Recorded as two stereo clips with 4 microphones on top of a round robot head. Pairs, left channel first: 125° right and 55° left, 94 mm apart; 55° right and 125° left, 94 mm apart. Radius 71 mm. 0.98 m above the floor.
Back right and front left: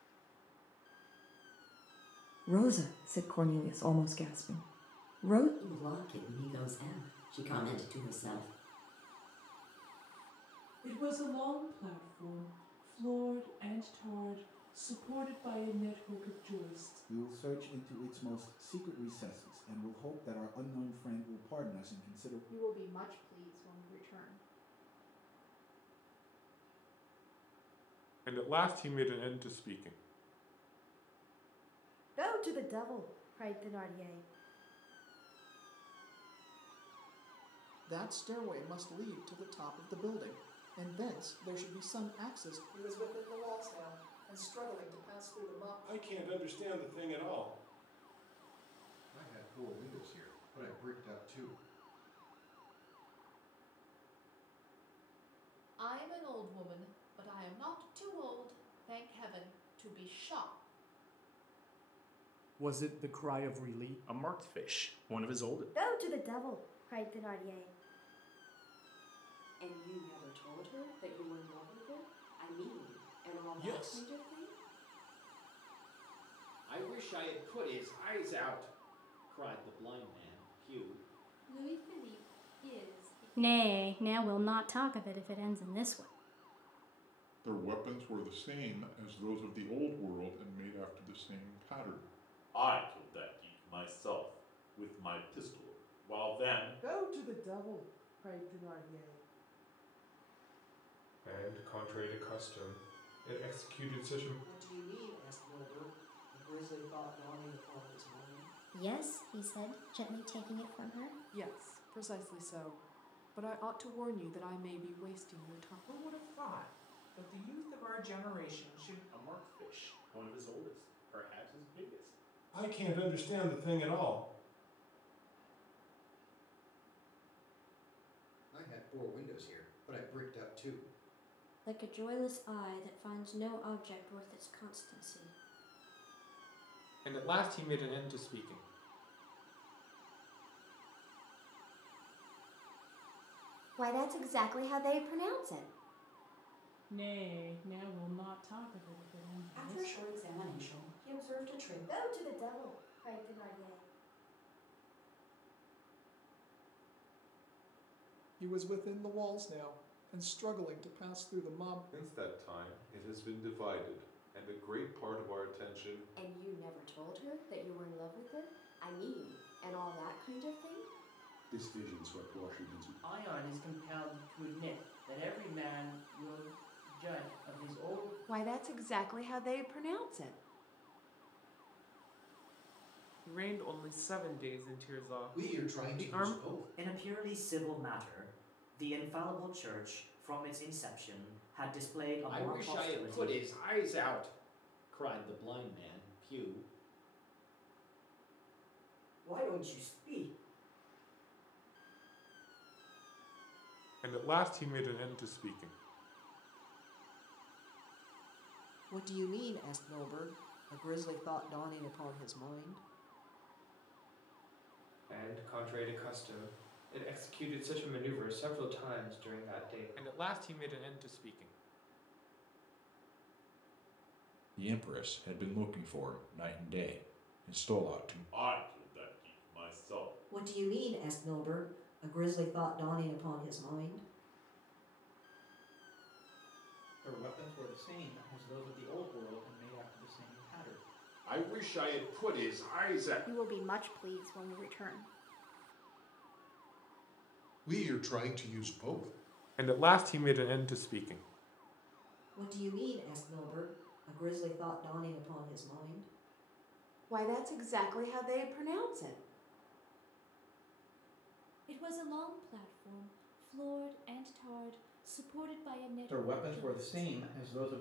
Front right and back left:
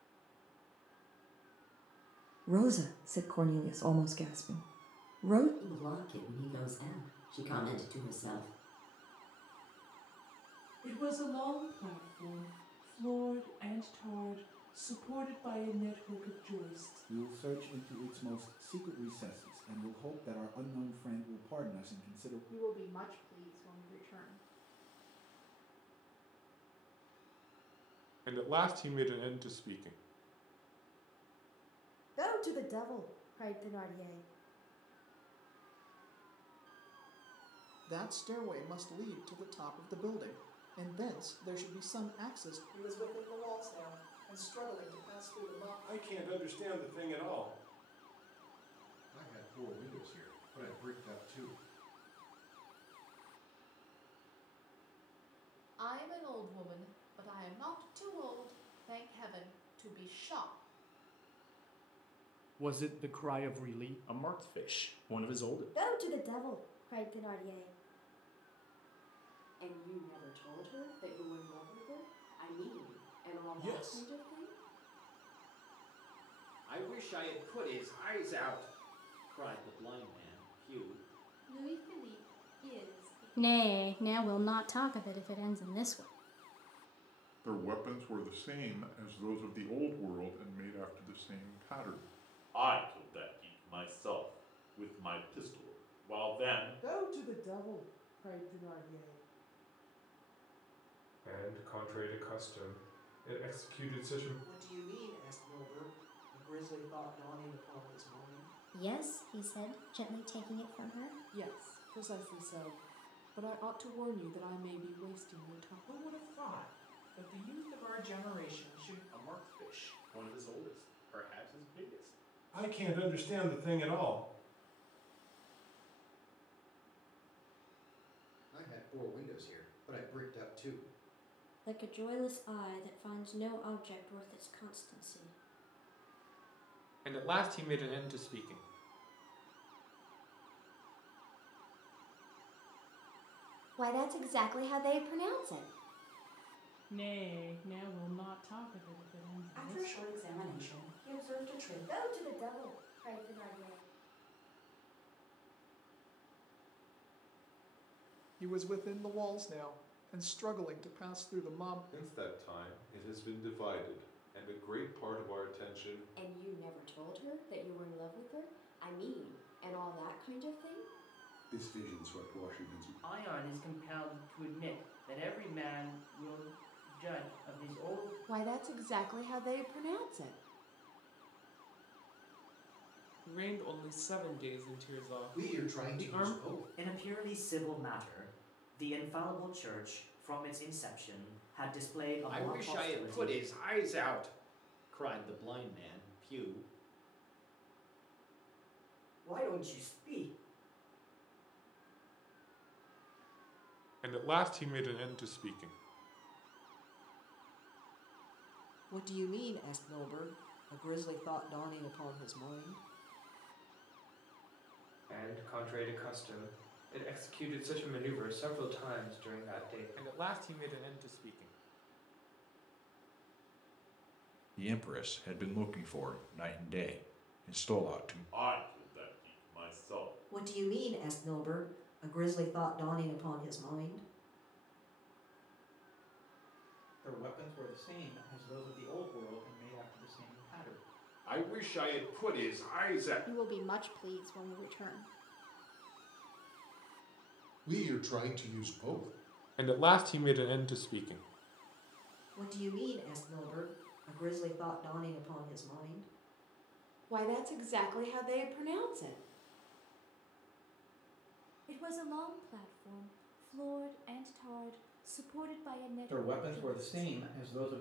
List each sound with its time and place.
2.5 s a woman speaking: 175° left, 0.5 m
5.6 s a woman speaking: 100° right, 2.5 m
10.8 s a woman speaking: 35° left, 4 m
17.1 s a man speaking: 170° right, 0.8 m
22.5 s a woman speaking: 115° right, 1.0 m
28.3 s a man speaking: 170° left, 0.8 m
32.2 s a woman speaking: 15° right, 0.9 m
37.9 s a woman speaking: 90° left, 0.9 m
42.7 s a woman speaking: straight ahead, 2 m
45.8 s a man speaking: 60° left, 1.9 m
49.1 s a man speaking: 50° left, 4.5 m
55.8 s a woman speaking: 80° left, 1.6 m
62.6 s a man speaking: 60° left, 0.6 m
64.1 s a man speaking: 25° right, 0.7 m
65.8 s a woman speaking: 50° right, 1.1 m
69.6 s a woman speaking: 105° right, 1.9 m
73.6 s a man speaking: 150° left, 0.9 m
76.7 s a man speaking: 60° left, 1.7 m
81.5 s a woman speaking: 145° right, 2.5 m
83.4 s a woman speaking: 5° right, 0.7 m
87.4 s a man speaking: 55° left, 1.2 m
92.5 s a man speaking: 160° right, 2.0 m
96.8 s a woman speaking: 15° right, 1.0 m
101.2 s a man speaking: 115° right, 3 m
104.4 s a woman speaking: 150° right, 3 m
108.7 s a woman speaking: 90° right, 1.0 m
111.3 s a woman speaking: 150° left, 0.9 m
115.9 s a woman speaking: 85° right, 1.8 m
119.1 s a man speaking: 30° left, 4.5 m
122.5 s a man speaking: 160° right, 3 m
128.5 s a man speaking: 100° right, 2.0 m
131.7 s a woman speaking: 80° right, 1.3 m
137.1 s a man speaking: 155° right, 1.2 m
143.8 s a woman speaking: 95° left, 1.0 m
146.9 s a woman speaking: 20° left, 0.8 m
149.6 s a woman speaking: 50° left, 4 m
151.9 s a woman speaking: 160° right, 3 m
158.4 s a woman speaking: 45° left, 0.8 m
161.9 s a man speaking: straight ahead, 1.9 m
166.2 s a woman speaking: 80° right, 1.5 m
171.5 s a man speaking: 10° left, 1.9 m
173.0 s a man speaking: 20° left, 1.9 m
178.3 s a woman speaking: 155° left, 0.6 m
183.3 s a woman speaking: 50° right, 0.8 m
185.3 s a man speaking: 50° left, 3 m
186.8 s a man speaking: straight ahead, 2 m
192.3 s a man speaking: 145° right, 1.6 m
199.2 s a man speaking: 40° left, 3.5 m
204.0 s a man speaking: 150° right, 0.7 m
208.9 s a woman speaking: 85° right, 0.6 m
215.1 s a man speaking: 45° left, 2.5 m
220.0 s a man speaking: 160° left, 0.9 m
224.6 s a man speaking: 30° left, 0.8 m
228.3 s a man speaking: 60° left, 2 m
230.3 s a woman speaking: 30° left, 2.5 m
237.0 s a man speaking: 120° right, 3.5 m
241.3 s a man speaking: 15° left, 2 m
243.3 s a woman speaking: 60° right, 0.7 m
247.7 s a man speaking: 150° left, 1.2 m
249.6 s a man speaking: 65° right, 0.6 m
252.4 s a woman speaking: 30° left, 1.7 m
257.1 s a woman speaking: 115° left, 1.1 m
261.7 s a woman speaking: 60° left, 1.2 m
266.1 s a man speaking: 90° left, 1.4 m